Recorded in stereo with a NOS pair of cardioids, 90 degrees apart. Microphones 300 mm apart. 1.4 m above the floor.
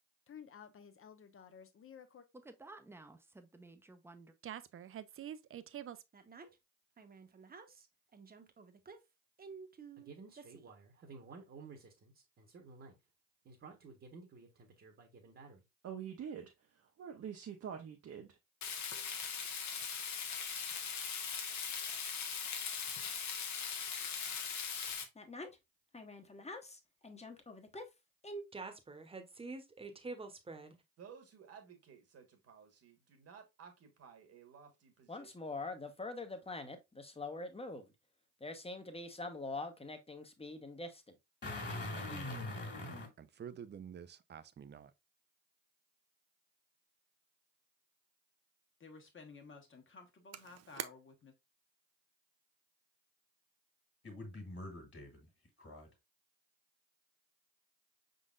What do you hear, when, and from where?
0.3 s a woman speaking: 50° left, 0.8 m
2.3 s a woman speaking: 10° right, 0.7 m
4.4 s a woman speaking: 45° right, 0.6 m
6.1 s a woman speaking: 30° right, 1.0 m
10.0 s a man speaking: 40° right, 1.2 m
15.8 s a woman speaking: 55° right, 0.8 m
18.6 s frying: 70° left, 1.0 m
25.1 s a woman speaking: 20° left, 1.1 m
28.5 s a woman speaking: 20° right, 1.1 m
31.0 s a man speaking: 55° right, 1.5 m
35.1 s a man speaking: 20° left, 0.9 m
41.4 s a drill: 40° left, 2 m
43.2 s a man speaking: 35° right, 0.5 m
48.8 s a woman speaking: 40° left, 1.4 m
50.3 s a camera shutter: 60° right, 0.5 m
54.0 s a man speaking: 40° left, 2.0 m